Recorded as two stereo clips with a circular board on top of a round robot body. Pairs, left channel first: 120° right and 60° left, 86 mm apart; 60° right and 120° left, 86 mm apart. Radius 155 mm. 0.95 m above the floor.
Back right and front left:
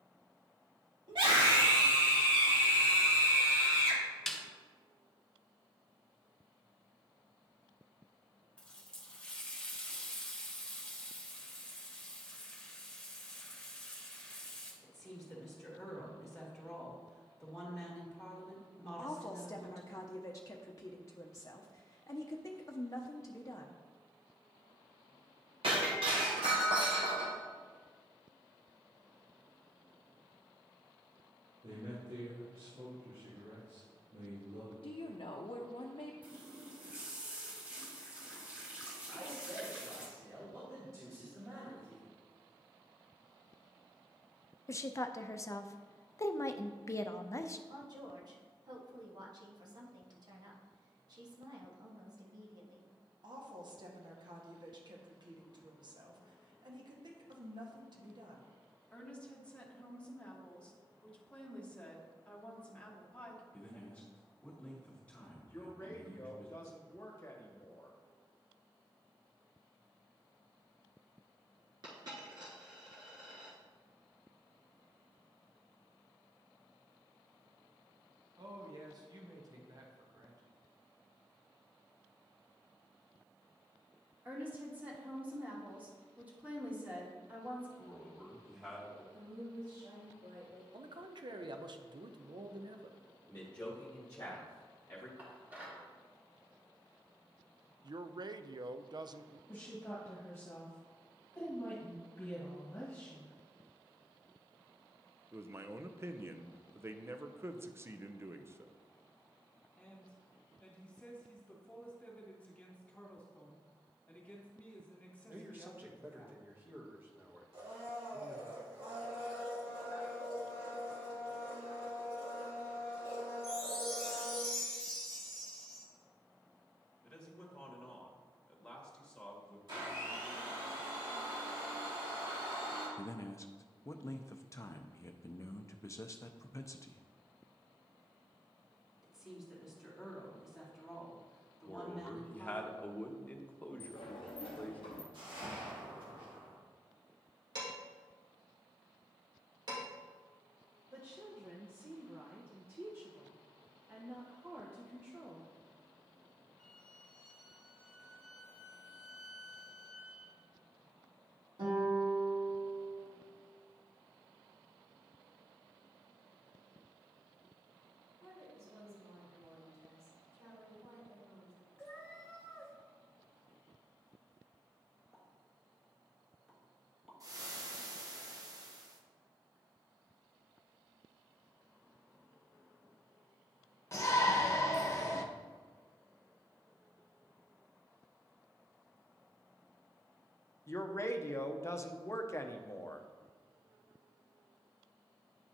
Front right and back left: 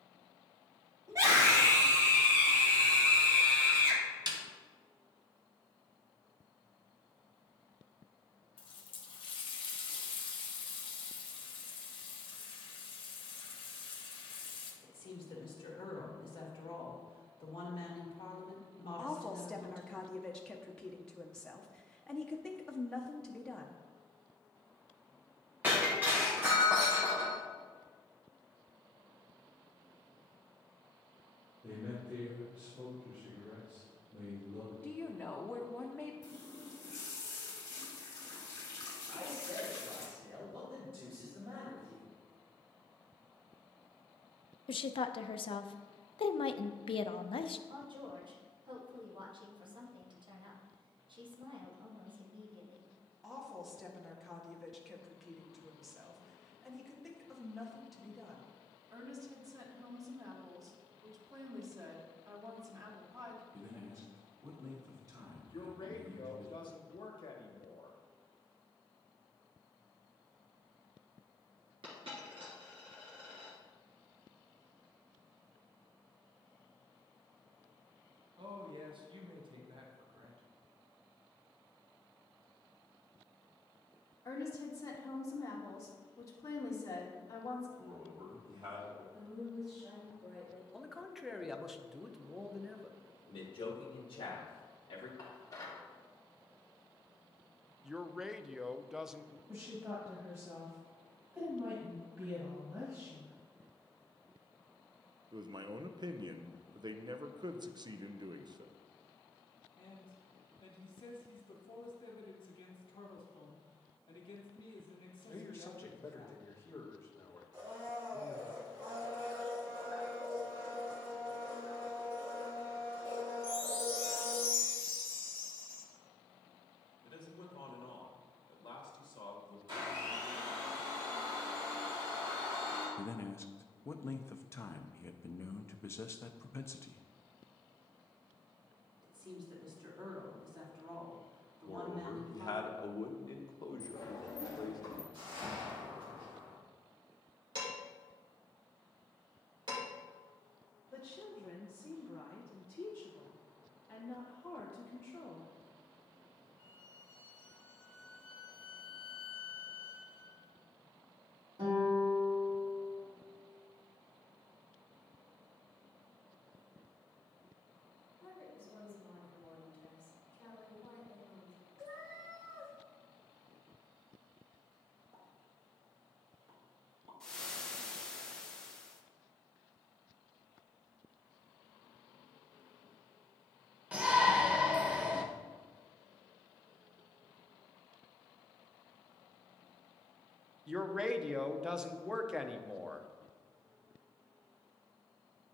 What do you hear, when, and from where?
1.1 s a scream: 75° left, 2.5 m; by 4.0 s 85° left, 5.5 m
4.3 s a snare drum: 155° left, 1.1 m
8.6 s a running tap: 40° right, 1.0 m
14.8 s a woman speaking: 35° right, 2 m
19.0 s a woman speaking: 140° right, 0.8 m
25.6 s breaking glass: 50° left, 1.4 m
31.6 s a man speaking: 50° left, 3 m
34.8 s a woman speaking: 135° right, 0.7 m
36.2 s a running tap: 10° right, 2.5 m
39.1 s a man speaking: 110° left, 3 m
44.7 s a woman speaking: 65° right, 0.5 m
47.7 s a woman speaking: 95° left, 1.5 m
53.2 s a woman speaking: 30° left, 1.6 m
58.9 s a woman speaking: 165° left, 1.4 m
63.5 s a man speaking: 165° left, 2.5 m
65.5 s a man speaking: 60° right, 1.4 m
71.8 s a dropped coin: 100° left, 1.5 m
78.4 s a man speaking: 100° left, 1.1 m
84.2 s a woman speaking: 10° right, 2.5 m
87.8 s a man speaking: 145° left, 2.5 m
89.1 s a woman speaking: 35° left, 2.5 m
90.7 s a man speaking: 35° left, 0.7 m
93.3 s a man speaking: 50° right, 1.4 m
95.2 s dishes clattering: 5° right, 2 m
97.8 s a man speaking: 35° left, 0.5 m
99.5 s a woman speaking: straight behind, 1.8 m
105.3 s a man speaking: 115° left, 0.7 m
109.8 s a man speaking: 45° right, 2 m
115.3 s a man speaking: 5° right, 1.5 m
117.5 s a blender: 80° left, 3 m
123.4 s a chime: 55° right, 1.5 m
127.0 s a man speaking: 40° right, 1.9 m
129.7 s a blender: 90° left, 3.5 m
133.0 s a man speaking: 100° right, 0.6 m
139.0 s a woman speaking: 145° left, 2.5 m
141.7 s a man speaking: 55° right, 1.2 m
143.8 s a sliding door: 105° right, 0.5 m
145.1 s a whoosh: 85° left, 2 m
147.6 s dishes clattering: 95° left, 3.5 m
150.9 s a woman speaking: straight ahead, 1.1 m
156.6 s a violin: 40° right, 1.8 m
161.6 s a guitar: 95° left, 3 m
168.2 s a woman speaking: 15° left, 3 m
171.8 s a cat meowing: 170° left, 0.7 m
175.1 s a pop: 150° left, 1.9 m
177.2 s frying: 20° left, 1.3 m
183.9 s a shout: 165° right, 1.3 m
190.7 s a man speaking: 160° right, 0.8 m